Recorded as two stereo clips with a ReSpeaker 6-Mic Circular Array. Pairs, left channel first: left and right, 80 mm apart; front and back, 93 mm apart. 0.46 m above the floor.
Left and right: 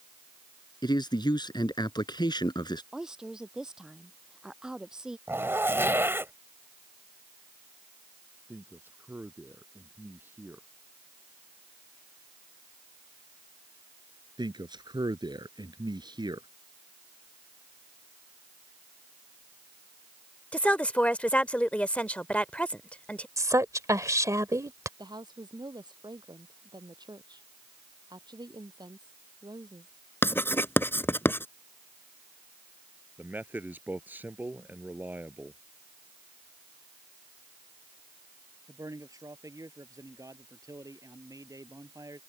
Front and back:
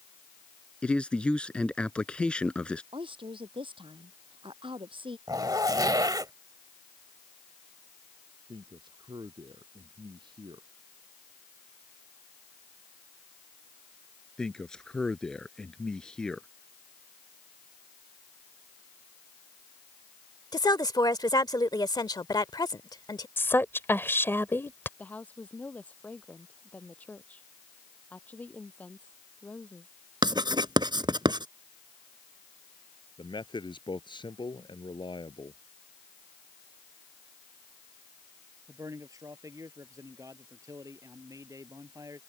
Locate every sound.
0.8 s a man speaking: 75° left
2.9 s a woman speaking: 175° right
5.3 s a zipper: 145° right
8.5 s a man speaking: 155° right
14.4 s a man speaking: 85° right
20.5 s a woman speaking: 20° left
23.4 s a woman speaking: 60° right
25.0 s a woman speaking: 75° right
30.2 s writing: 145° left
33.2 s a man speaking: 25° right
38.7 s a man speaking: 130° right